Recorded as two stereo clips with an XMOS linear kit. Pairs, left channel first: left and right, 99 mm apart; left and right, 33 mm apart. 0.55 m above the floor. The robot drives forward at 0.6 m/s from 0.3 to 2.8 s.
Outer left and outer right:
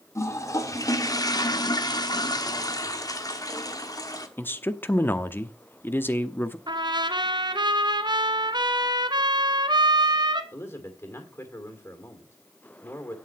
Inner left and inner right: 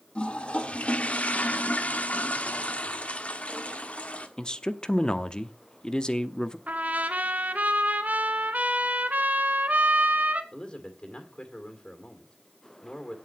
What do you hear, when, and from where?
0.1 s a toilet flushing: 30° left (ahead or behind), 1.5 m; by 4.3 s 35° left (ahead or behind), 1.3 m
4.4 s a man speaking: 20° left (ahead or behind), 0.7 m
6.7 s a trumpet: 50° right (ahead or behind), 1.0 m
10.5 s a man speaking: 30° left (ahead or behind), 2 m